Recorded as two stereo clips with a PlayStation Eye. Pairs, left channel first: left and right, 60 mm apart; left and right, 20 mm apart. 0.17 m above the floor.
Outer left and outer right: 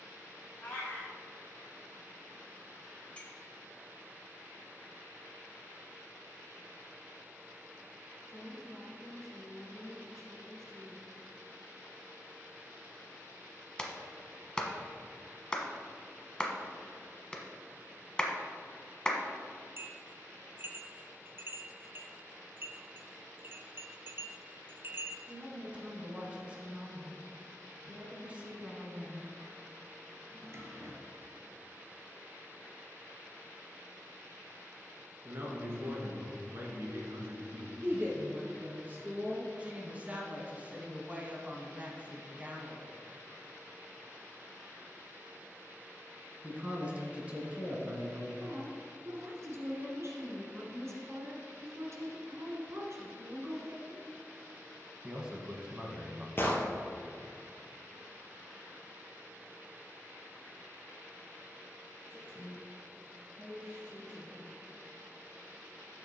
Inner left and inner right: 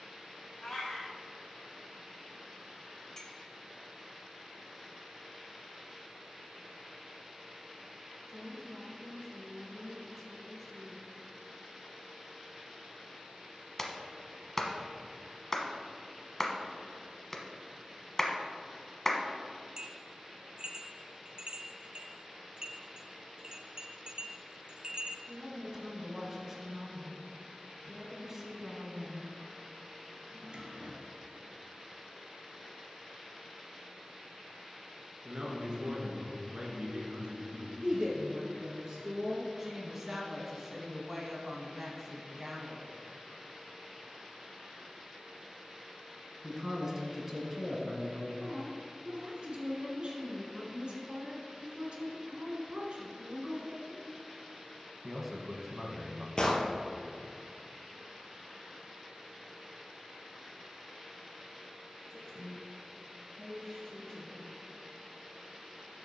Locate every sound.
0.6 s a cat meowing: 20° left (ahead or behind), 2.5 m
3.2 s a clink: 20° left (ahead or behind), 0.9 m
8.3 s a woman speaking: 10° left (ahead or behind), 1.0 m
13.8 s a clap: 15° left (ahead or behind), 1.0 m
19.8 s a bell: 40° right (ahead or behind), 0.7 m
25.3 s a woman speaking: 20° right (ahead or behind), 1.4 m
30.3 s a drawer: 50° right (ahead or behind), 1.6 m
35.2 s a man speaking: 45° right (ahead or behind), 1.9 m
37.8 s a woman speaking: 30° right (ahead or behind), 3 m
39.6 s a woman speaking: 25° right (ahead or behind), 1.1 m
46.4 s a man speaking: 20° right (ahead or behind), 1.7 m
48.4 s a woman speaking: 55° right (ahead or behind), 2.0 m
55.0 s a man speaking: 15° right (ahead or behind), 1.1 m
56.4 s an explosion: 40° left (ahead or behind), 1.4 m
62.1 s a woman speaking: 40° left (ahead or behind), 2.0 m